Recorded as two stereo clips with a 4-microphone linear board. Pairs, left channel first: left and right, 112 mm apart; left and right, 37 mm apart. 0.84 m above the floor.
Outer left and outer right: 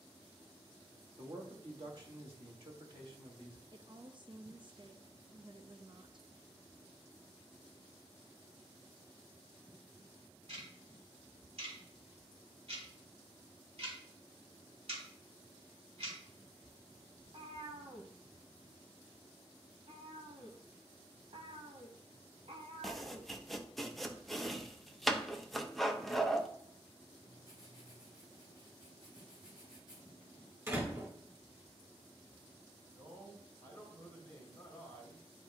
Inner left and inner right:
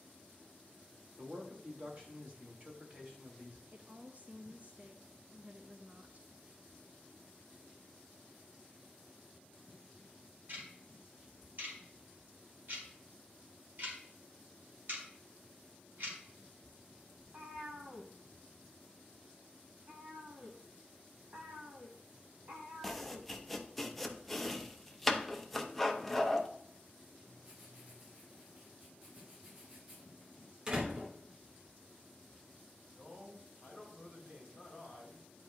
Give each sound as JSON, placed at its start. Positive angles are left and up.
{"t": 1.2, "sound": "a man speaking", "side_deg": -50, "distance_m": 1.8}
{"t": 3.7, "sound": "a woman speaking", "side_deg": -45, "distance_m": 0.6}
{"t": 10.5, "sound": "ticking", "side_deg": -60, "distance_m": 2.0}
{"t": 17.2, "sound": "a cat meowing", "side_deg": -55, "distance_m": 1.2}
{"t": 22.8, "sound": "chopping", "side_deg": 0, "distance_m": 0.6}
{"t": 27.2, "sound": "writing", "side_deg": -45, "distance_m": 3.0}
{"t": 30.7, "sound": "a door slam", "side_deg": -25, "distance_m": 2.5}
{"t": 32.9, "sound": "a man speaking", "side_deg": -70, "distance_m": 4.0}